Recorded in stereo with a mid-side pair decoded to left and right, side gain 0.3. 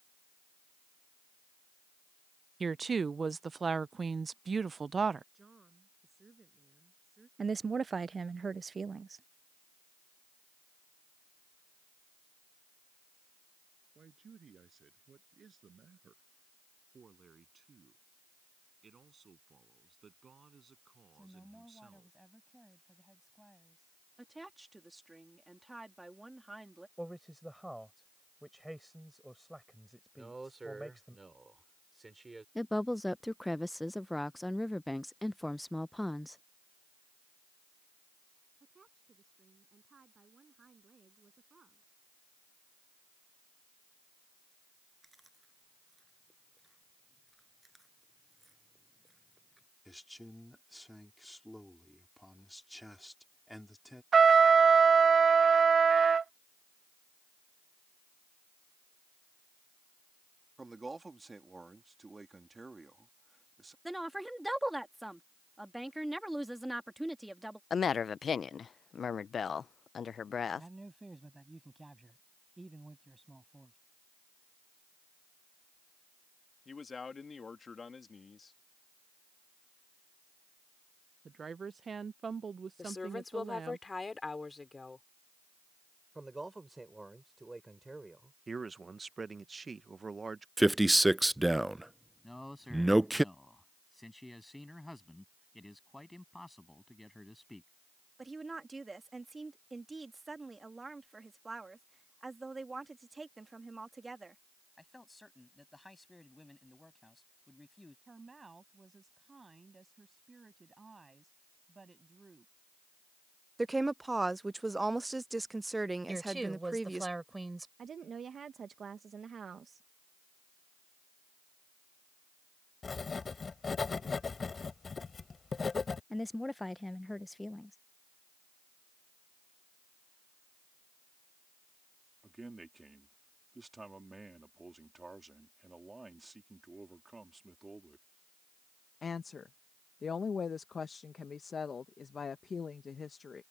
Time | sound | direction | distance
2.6 | a woman speaking | 50° right | ?
5.3 | a woman speaking | 35° right | ?
7.4 | a woman speaking | 50° right | ?
13.9 | a man speaking | 60° right | ?
16.9 | a man speaking | 55° right | ?
21.1 | a woman speaking | 5° right | ?
24.2 | a woman speaking | 15° right | ?
27.0 | a man speaking | 5° right | ?
30.2 | a man speaking | 30° right | ?
32.5 | a woman speaking | 10° left | ?
38.6 | a woman speaking | 50° right | ?
45.0 | chewing | 20° right | ?
49.9 | a man speaking | 10° left | ?
54.1 | a trumpet | 60° right | ?
60.6 | a man speaking | 30° right | ?
63.9 | a woman speaking | 10° right | ?
67.7 | a woman speaking | 65° left | ?
70.5 | a man speaking | 20° right | ?
76.7 | a man speaking | 50° left | ?
81.2 | a woman speaking | 55° right | ?
82.8 | a woman speaking | 35° left | ?
86.2 | a man speaking | 25° right | ?
88.5 | a man speaking | 40° right | ?
90.6 | a man speaking | 10° right | ?
92.2 | a man speaking | 15° left | ?
98.2 | a woman speaking | 35° right | ?
104.8 | a man speaking | 20° left | ?
108.1 | a woman speaking | 35° right | ?
113.6 | a woman speaking | 20° right | ?
116.1 | a woman speaking | 20° right | ?
117.8 | a woman speaking | 65° right | ?
122.8 | writing | 50° left | ?
126.1 | a woman speaking | 15° left | ?
132.2 | a man speaking | 25° right | ?
139.0 | a woman speaking | 55° left | ?